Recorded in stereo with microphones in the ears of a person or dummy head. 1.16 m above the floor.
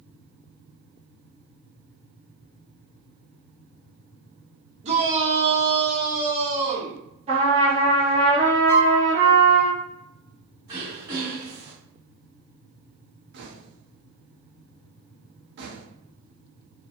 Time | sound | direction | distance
4.8 | a shout | 40° right (ahead or behind) | 1.2 m
7.3 | a trumpet | 30° right (ahead or behind) | 1.0 m
8.7 | a flute | 15° left (ahead or behind) | 0.5 m
10.7 | throat clearing | 25° right (ahead or behind) | 1.6 m
13.3 | knocking | 65° right (ahead or behind) | 0.7 m